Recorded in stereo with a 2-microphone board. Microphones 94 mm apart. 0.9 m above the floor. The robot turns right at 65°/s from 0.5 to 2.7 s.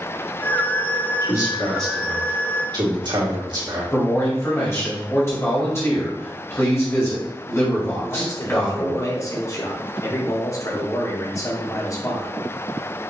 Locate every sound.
1.2 s a man speaking: 135° left, 2.0 m; by 3.8 s 125° right, 2.0 m
3.9 s a man speaking: 25° left (ahead or behind), 1.8 m
8.0 s a man speaking: 35° left (ahead or behind), 1.1 m